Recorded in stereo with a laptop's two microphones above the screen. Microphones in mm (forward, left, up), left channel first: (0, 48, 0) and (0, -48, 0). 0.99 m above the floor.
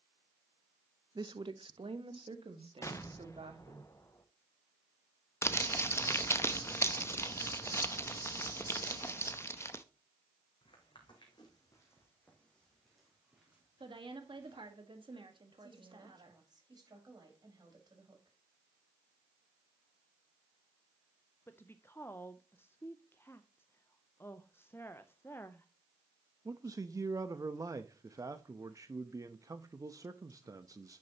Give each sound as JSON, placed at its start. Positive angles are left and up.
{"t": 1.1, "sound": "a woman speaking", "side_deg": -45, "distance_m": 0.7}
{"t": 2.8, "sound": "an explosion", "side_deg": 30, "distance_m": 0.9}
{"t": 5.4, "sound": "crumpling", "side_deg": 30, "distance_m": 0.8}
{"t": 10.6, "sound": "footsteps", "side_deg": 65, "distance_m": 2.5}
{"t": 13.8, "sound": "a woman speaking", "side_deg": -60, "distance_m": 1.5}
{"t": 15.6, "sound": "a woman speaking", "side_deg": -45, "distance_m": 4.5}
{"t": 21.5, "sound": "a woman speaking", "side_deg": 25, "distance_m": 0.6}
{"t": 26.4, "sound": "a man speaking", "side_deg": -35, "distance_m": 0.8}